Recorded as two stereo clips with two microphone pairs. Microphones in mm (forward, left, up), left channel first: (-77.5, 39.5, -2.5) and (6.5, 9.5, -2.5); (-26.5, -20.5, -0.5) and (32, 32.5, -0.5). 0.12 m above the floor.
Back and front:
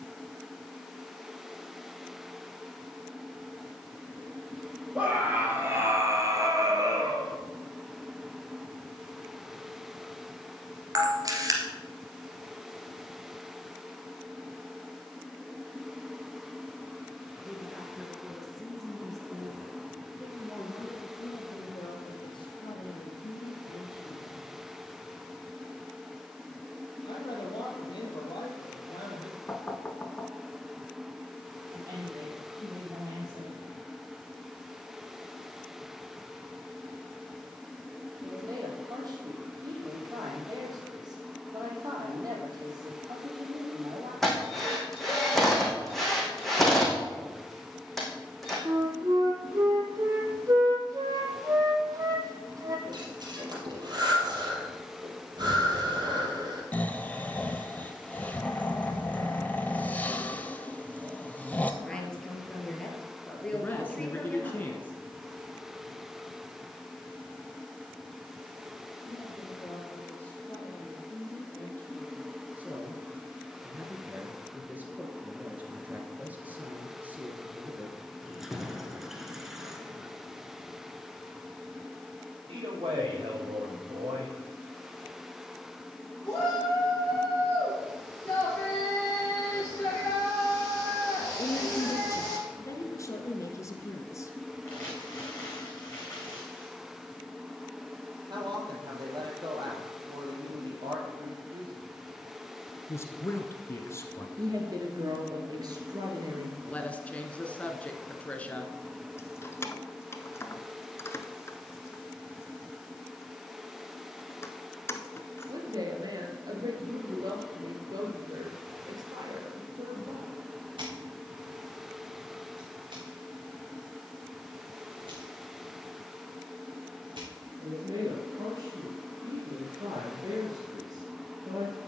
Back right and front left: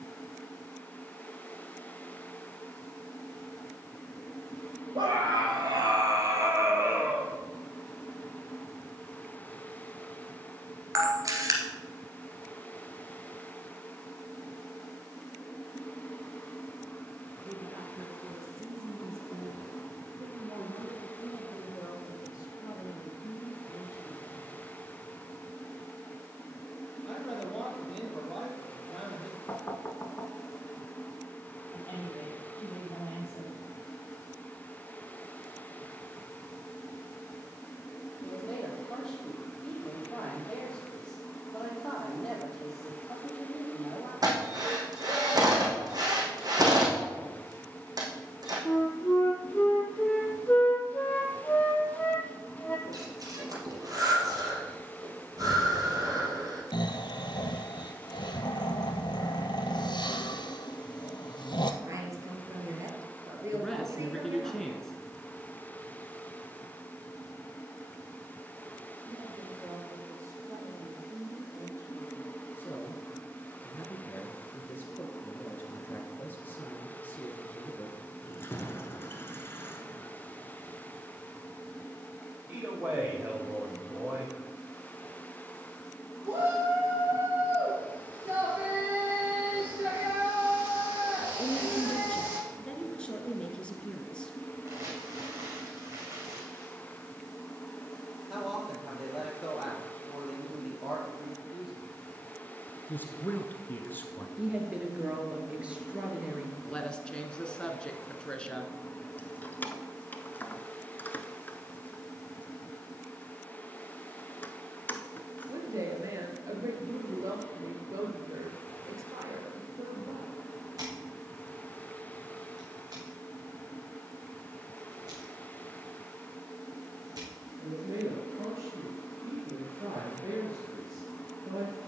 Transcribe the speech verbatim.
Never get a chance. So, a happy pair with this hook in the hedge can attract the best sun, sealed, delivered. Eat away, Hellborn boy. Woo! Selfish! Only convicted. Then he will shortly make his appearance. How often have they let it go out before they knew the art of refusing? His great gifts were he had been a girl of extraordinary. Let us change the subject, Patricia. One day a man, a great deal who loved me, devoted her, expired of the third blood. It was made of harsh, equally fine bear's grease, but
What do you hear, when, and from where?
5.0 s a scream: 50° left, 4 m; by 7.3 s 25° right, 2.5 m
10.9 s a camera shutter: 15° left, 2 m
17.4 s a woman speaking: 75° left, 1.8 m
21.2 s a woman speaking: 155° left, 2.5 m
27.1 s a man speaking: 135° left, 3 m
29.5 s knocking: 155° right, 0.8 m
31.7 s a woman speaking: 70° right, 5 m
38.2 s a man speaking: 60° right, 4.5 m
44.2 s a drill: 75° left, 4 m
48.6 s a flute: 70° right, 1.2 m
52.9 s breathing: 10° left, 3.5 m
56.7 s snoring: 130° right, 0.9 m
61.8 s a woman speaking: 80° left, 3 m
63.5 s a man speaking: 145° left, 1.1 m
69.0 s a woman speaking: 90° left, 4.5 m
72.6 s a man speaking: 85° right, 2.5 m
78.2 s keys jangling: 105° right, 1.3 m
82.5 s a man speaking: 35° right, 5.5 m
86.2 s a shout: 90° left, 3 m
91.4 s a woman speaking: 155° left, 1.4 m
94.7 s crumpling: 100° left, 4.5 m
98.3 s a man speaking: 45° right, 3 m
102.9 s a man speaking: 175° left, 1.4 m
104.4 s a woman speaking: 25° right, 2.5 m
106.7 s a woman speaking: 175° left, 1.1 m
109.2 s keys jangling: 175° left, 0.8 m
115.5 s a woman speaking: 5° left, 2 m
120.8 s scissors: 5° left, 3 m
127.6 s a man speaking: 10° left, 2.5 m